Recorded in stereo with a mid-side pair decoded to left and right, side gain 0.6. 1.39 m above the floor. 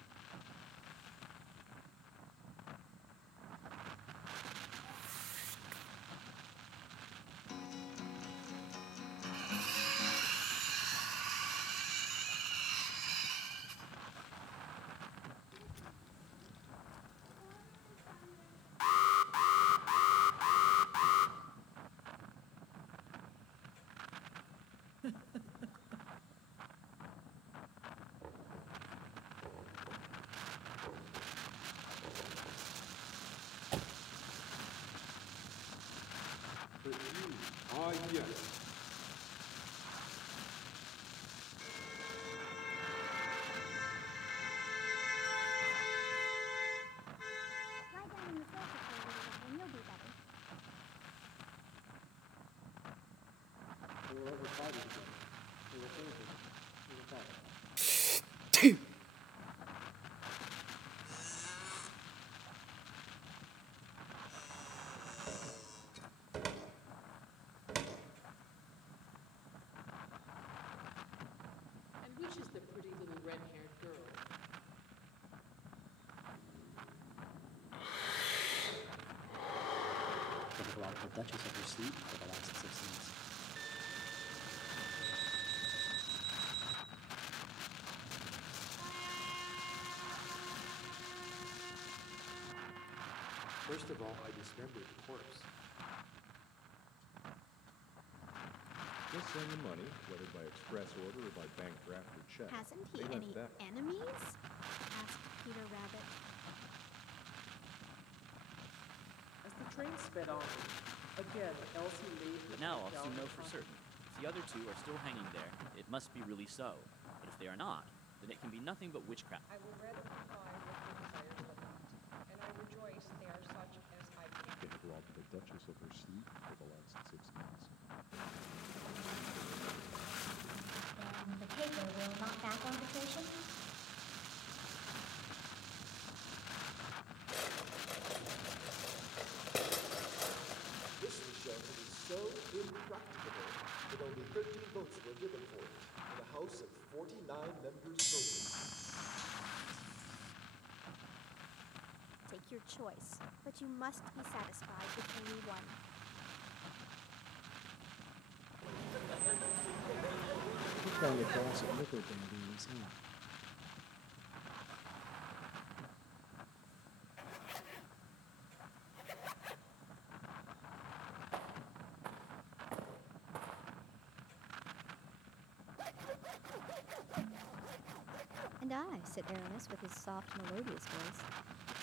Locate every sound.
4.8 s a whoosh: 60° right, 2 m
7.5 s a guitar: 50° left, 2 m
9.2 s cutlery clinking: 50° right, 9 m
15.5 s a child speaking: 20° left, 0.9 m
18.8 s an alarm: 65° left, 2.0 m
25.0 s a giggle: 50° right, 1.4 m
28.2 s knocking: 35° right, 4 m
33.7 s a door slam: 55° right, 0.9 m
36.8 s a man speaking: 70° left, 4 m
41.6 s a car horn: 30° left, 8 m
47.9 s a woman speaking: 40° left, 1.7 m
54.1 s a man speaking: 55° left, 4 m
57.8 s breathing: 30° right, 0.6 m
61.0 s a squeak: 15° left, 3.5 m
65.3 s a cupboard door: 40° right, 4.5 m
72.0 s a woman speaking: 60° left, 4.5 m
76.3 s breathing: 55° left, 10 m
80.6 s a man speaking: 10° left, 4.5 m
83.6 s a violin: 30° right, 0.8 m
85.0 s an alarm clock: 70° right, 4.5 m
88.8 s a trumpet: 30° right, 7.5 m
93.7 s a man speaking: 10° left, 4 m
99.1 s a man speaking: 45° left, 1.6 m
102.5 s a woman speaking: 55° left, 0.8 m
109.4 s a woman speaking: 55° left, 3.5 m
112.5 s a man speaking: 35° right, 0.9 m
119.5 s a woman speaking: 65° right, 6 m
124.6 s a man speaking: 60° left, 1.1 m
128.1 s breathing: 50° left, 1.4 m
130.9 s a woman speaking: 35° right, 7 m
137.3 s a drawer: 25° left, 4.5 m
141.0 s a man speaking: 20° right, 6 m
148.0 s a chime: 5° right, 2.5 m
152.3 s a woman speaking: 60° left, 0.8 m
158.6 s laughter: 65° right, 1.4 m
160.8 s a man speaking: 35° left, 2 m
167.2 s a zipper: 35° left, 1.6 m
171.3 s footsteps: 55° right, 6 m
175.8 s scissors: 50° right, 1.0 m
178.6 s a woman speaking: 20° right, 0.6 m